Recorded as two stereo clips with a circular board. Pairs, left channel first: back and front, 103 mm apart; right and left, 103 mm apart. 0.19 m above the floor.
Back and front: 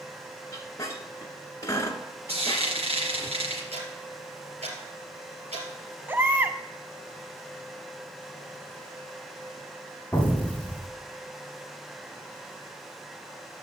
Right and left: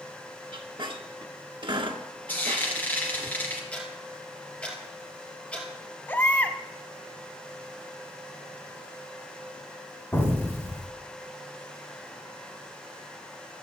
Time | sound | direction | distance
0.5 | a squeak | 125° left | 1.3 m
2.3 | frying | 15° right | 2.5 m
3.7 | ticking | 10° right | 3.5 m
6.1 | a baby crying | 45° right | 0.9 m
10.1 | an explosion | 125° right | 1.8 m